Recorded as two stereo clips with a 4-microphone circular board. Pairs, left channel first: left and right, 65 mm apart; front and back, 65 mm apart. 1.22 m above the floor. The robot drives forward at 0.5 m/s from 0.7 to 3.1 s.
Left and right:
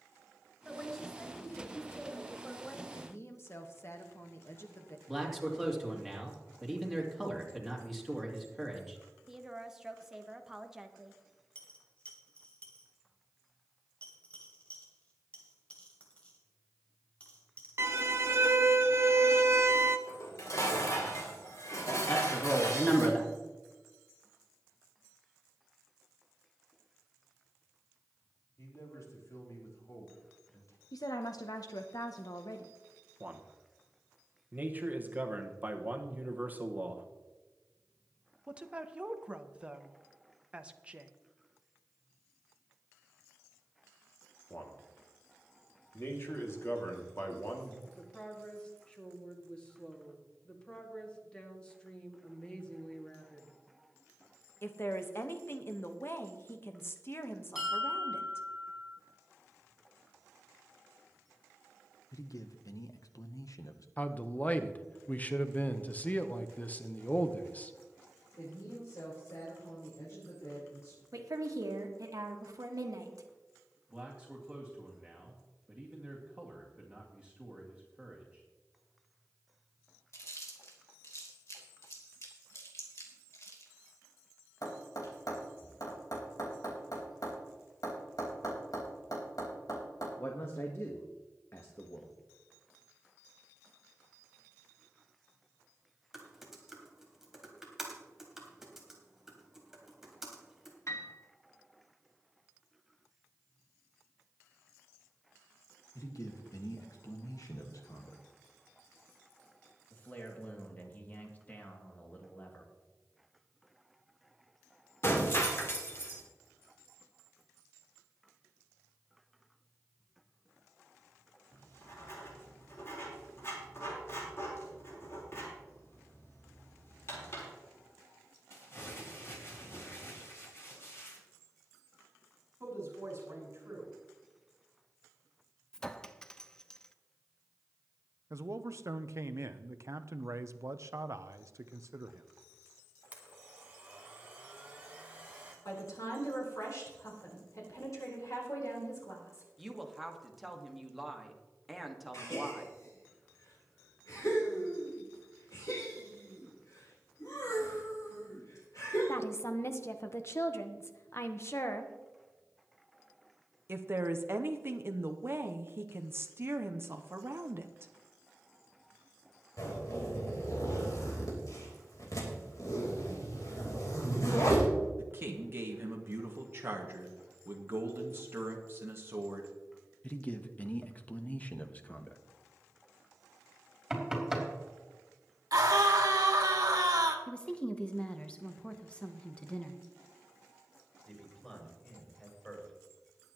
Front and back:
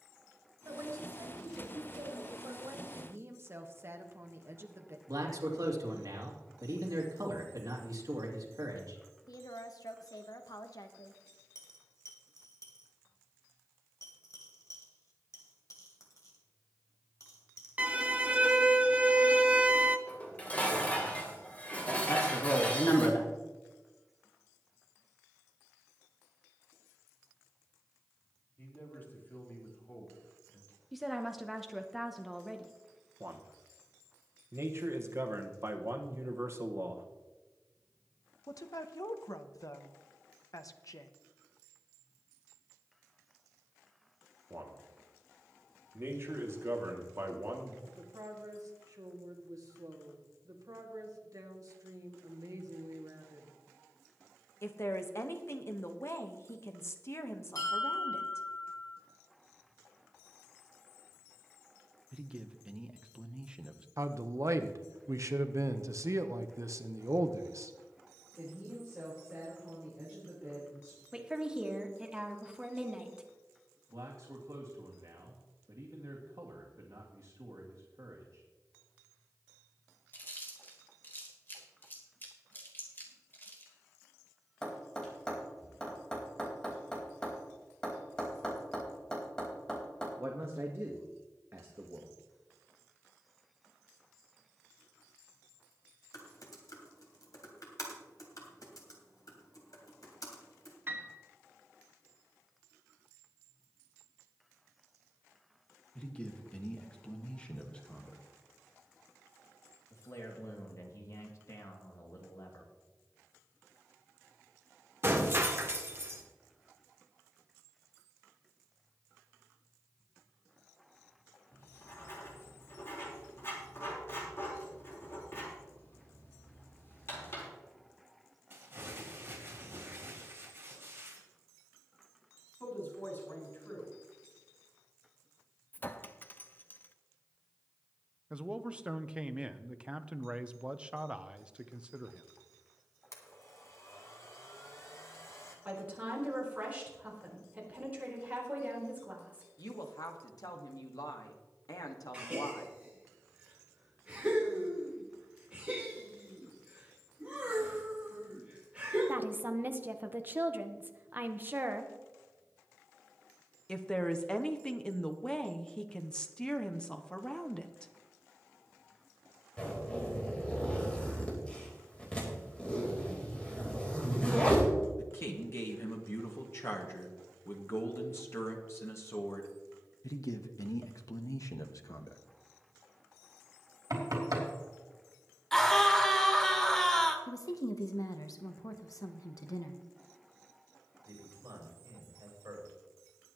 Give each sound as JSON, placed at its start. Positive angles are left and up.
{"t": 0.7, "sound": "a woman speaking", "azimuth_deg": 165, "distance_m": 3.0}
{"t": 2.9, "sound": "a woman speaking", "azimuth_deg": 130, "distance_m": 1.3}
{"t": 5.1, "sound": "a man speaking", "azimuth_deg": 180, "distance_m": 2.5}
{"t": 9.3, "sound": "a woman speaking", "azimuth_deg": -10, "distance_m": 1.1}
{"t": 11.6, "sound": "a dropped coin", "azimuth_deg": 25, "distance_m": 2.5}
{"t": 17.8, "sound": "a violin", "azimuth_deg": -120, "distance_m": 0.9}
{"t": 20.1, "sound": "dishes clattering", "azimuth_deg": 65, "distance_m": 3.0}
{"t": 22.1, "sound": "a man speaking", "azimuth_deg": 20, "distance_m": 2.5}
{"t": 28.6, "sound": "a man speaking", "azimuth_deg": 55, "distance_m": 3.5}
{"t": 30.9, "sound": "a woman speaking", "azimuth_deg": 90, "distance_m": 0.7}
{"t": 33.2, "sound": "a man speaking", "azimuth_deg": -145, "distance_m": 1.3}
{"t": 38.5, "sound": "a woman speaking", "azimuth_deg": -20, "distance_m": 0.8}
{"t": 44.5, "sound": "a man speaking", "azimuth_deg": 135, "distance_m": 2.5}
{"t": 47.9, "sound": "a woman speaking", "azimuth_deg": 165, "distance_m": 2.0}
{"t": 54.6, "sound": "a woman speaking", "azimuth_deg": 40, "distance_m": 1.1}
{"t": 57.5, "sound": "a bell", "azimuth_deg": -10, "distance_m": 6.5}
{"t": 62.1, "sound": "a man speaking", "azimuth_deg": 105, "distance_m": 0.8}
{"t": 64.0, "sound": "a man speaking", "azimuth_deg": 150, "distance_m": 0.9}
{"t": 68.3, "sound": "a woman speaking", "azimuth_deg": 115, "distance_m": 4.0}
{"t": 71.1, "sound": "a woman speaking", "azimuth_deg": -105, "distance_m": 1.6}
{"t": 73.9, "sound": "a man speaking", "azimuth_deg": -175, "distance_m": 2.0}
{"t": 80.1, "sound": "chewing", "azimuth_deg": 55, "distance_m": 3.0}
{"t": 84.6, "sound": "tapping", "azimuth_deg": 75, "distance_m": 4.5}
{"t": 90.2, "sound": "a man speaking", "azimuth_deg": 135, "distance_m": 1.2}
{"t": 96.1, "sound": "typing on a keyboard", "azimuth_deg": -5, "distance_m": 2.5}
{"t": 100.9, "sound": "a piano", "azimuth_deg": 125, "distance_m": 1.9}
{"t": 106.0, "sound": "a man speaking", "azimuth_deg": 70, "distance_m": 1.6}
{"t": 109.9, "sound": "a man speaking", "azimuth_deg": 30, "distance_m": 2.5}
{"t": 115.0, "sound": "breaking glass", "azimuth_deg": 135, "distance_m": 2.0}
{"t": 121.5, "sound": "writing", "azimuth_deg": 45, "distance_m": 4.0}
{"t": 128.5, "sound": "crumpling", "azimuth_deg": 130, "distance_m": 3.5}
{"t": 132.6, "sound": "a woman speaking", "azimuth_deg": -50, "distance_m": 5.0}
{"t": 135.7, "sound": "a clink", "azimuth_deg": 20, "distance_m": 0.6}
{"t": 138.3, "sound": "a man speaking", "azimuth_deg": -110, "distance_m": 0.7}
{"t": 143.1, "sound": "a blender", "azimuth_deg": -25, "distance_m": 2.0}
{"t": 145.7, "sound": "a woman speaking", "azimuth_deg": 115, "distance_m": 4.0}
{"t": 149.6, "sound": "a woman speaking", "azimuth_deg": 0, "distance_m": 1.6}
{"t": 152.1, "sound": "a gasp", "azimuth_deg": 110, "distance_m": 4.0}
{"t": 159.1, "sound": "a woman speaking", "azimuth_deg": 125, "distance_m": 1.0}
{"t": 163.7, "sound": "a woman speaking", "azimuth_deg": -70, "distance_m": 0.7}
{"t": 169.6, "sound": "a zipper", "azimuth_deg": 70, "distance_m": 4.0}
{"t": 175.0, "sound": "a man speaking", "azimuth_deg": -40, "distance_m": 1.9}
{"t": 180.0, "sound": "a man speaking", "azimuth_deg": 25, "distance_m": 1.0}
{"t": 183.9, "sound": "knocking", "azimuth_deg": -175, "distance_m": 3.0}
{"t": 185.5, "sound": "a scream", "azimuth_deg": -80, "distance_m": 2.0}
{"t": 187.3, "sound": "a woman speaking", "azimuth_deg": 20, "distance_m": 0.9}
{"t": 191.1, "sound": "a man speaking", "azimuth_deg": 160, "distance_m": 6.0}